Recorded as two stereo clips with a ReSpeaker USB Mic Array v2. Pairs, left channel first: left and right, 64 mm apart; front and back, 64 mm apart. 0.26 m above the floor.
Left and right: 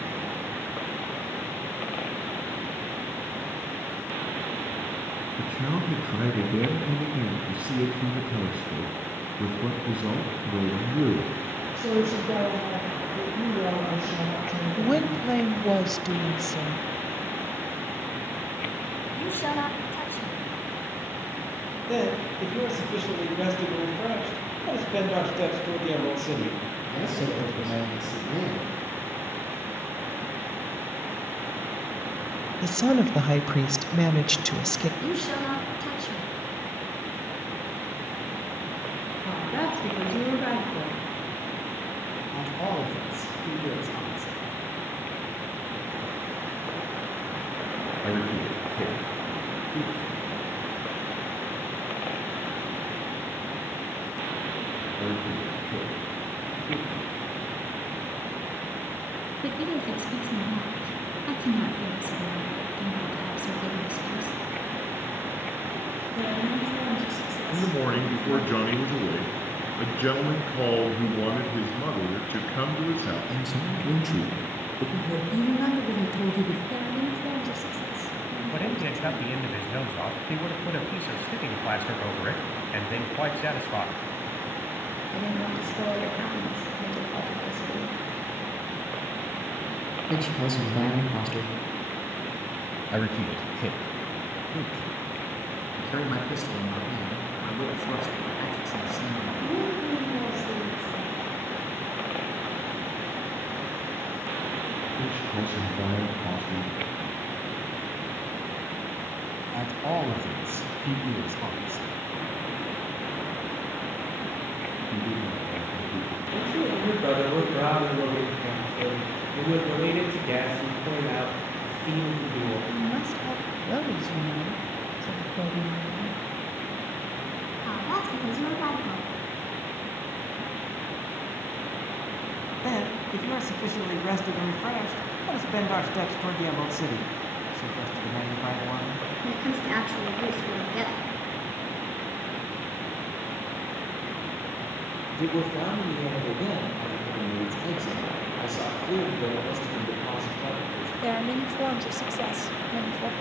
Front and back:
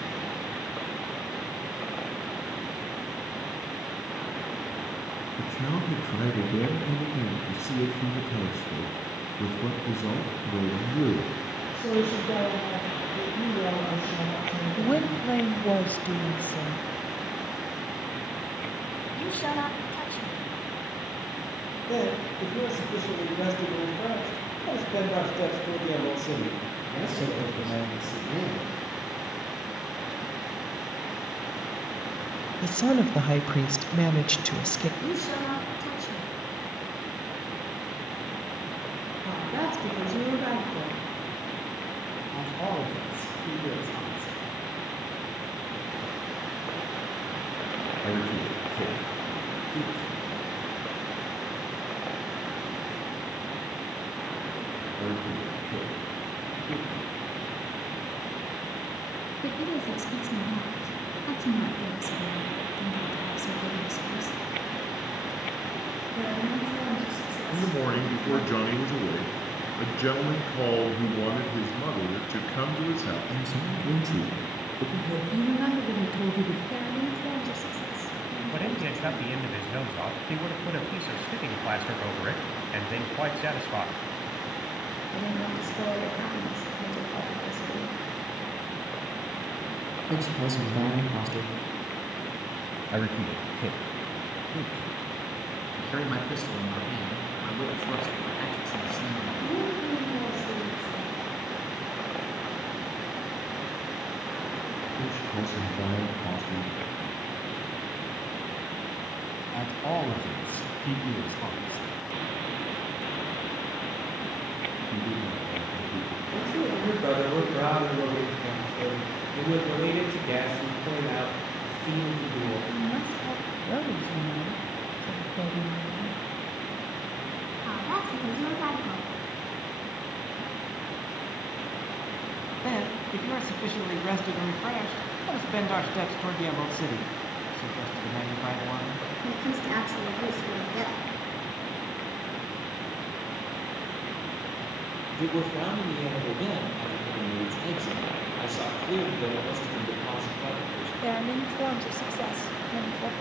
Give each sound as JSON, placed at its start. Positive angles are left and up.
{"t": 5.4, "sound": "a man speaking", "azimuth_deg": -25, "distance_m": 2.5}
{"t": 11.7, "sound": "a woman speaking", "azimuth_deg": -35, "distance_m": 5.5}
{"t": 14.8, "sound": "a woman speaking", "azimuth_deg": 10, "distance_m": 1.1}
{"t": 19.2, "sound": "a woman speaking", "azimuth_deg": 55, "distance_m": 1.8}
{"t": 21.9, "sound": "a man speaking", "azimuth_deg": 5, "distance_m": 6.0}
{"t": 26.9, "sound": "a man speaking", "azimuth_deg": 100, "distance_m": 5.5}
{"t": 32.6, "sound": "a woman speaking", "azimuth_deg": 30, "distance_m": 1.0}
{"t": 35.0, "sound": "a woman speaking", "azimuth_deg": 15, "distance_m": 3.5}
{"t": 39.2, "sound": "a woman speaking", "azimuth_deg": 155, "distance_m": 4.5}
{"t": 42.3, "sound": "a man speaking", "azimuth_deg": 60, "distance_m": 6.0}
{"t": 48.0, "sound": "a man speaking", "azimuth_deg": 25, "distance_m": 3.5}
{"t": 55.0, "sound": "a man speaking", "azimuth_deg": -170, "distance_m": 4.0}
{"t": 59.4, "sound": "a woman speaking", "azimuth_deg": -25, "distance_m": 3.0}
{"t": 66.2, "sound": "a woman speaking", "azimuth_deg": -110, "distance_m": 4.0}
{"t": 67.5, "sound": "a man speaking", "azimuth_deg": 40, "distance_m": 3.0}
{"t": 73.3, "sound": "a man speaking", "azimuth_deg": -175, "distance_m": 4.5}
{"t": 75.3, "sound": "a woman speaking", "azimuth_deg": 115, "distance_m": 3.5}
{"t": 76.7, "sound": "a woman speaking", "azimuth_deg": -85, "distance_m": 4.5}
{"t": 78.5, "sound": "a man speaking", "azimuth_deg": 130, "distance_m": 1.3}
{"t": 85.1, "sound": "a woman speaking", "azimuth_deg": 20, "distance_m": 5.0}
{"t": 90.1, "sound": "a man speaking", "azimuth_deg": 165, "distance_m": 4.5}
{"t": 92.9, "sound": "a man speaking", "azimuth_deg": 155, "distance_m": 1.3}
{"t": 95.8, "sound": "a man speaking", "azimuth_deg": 75, "distance_m": 4.0}
{"t": 99.4, "sound": "a woman speaking", "azimuth_deg": 5, "distance_m": 7.5}
{"t": 105.0, "sound": "a man speaking", "azimuth_deg": -25, "distance_m": 8.0}
{"t": 109.5, "sound": "a man speaking", "azimuth_deg": -55, "distance_m": 2.0}
{"t": 114.9, "sound": "a man speaking", "azimuth_deg": 155, "distance_m": 5.0}
{"t": 116.3, "sound": "a man speaking", "azimuth_deg": -140, "distance_m": 7.0}
{"t": 122.7, "sound": "a woman speaking", "azimuth_deg": 20, "distance_m": 1.3}
{"t": 127.7, "sound": "a woman speaking", "azimuth_deg": 120, "distance_m": 2.5}
{"t": 132.6, "sound": "a man speaking", "azimuth_deg": 65, "distance_m": 2.0}
{"t": 139.2, "sound": "a woman speaking", "azimuth_deg": -160, "distance_m": 3.5}
{"t": 145.1, "sound": "a man speaking", "azimuth_deg": 90, "distance_m": 7.0}
{"t": 151.0, "sound": "a woman speaking", "azimuth_deg": -20, "distance_m": 1.0}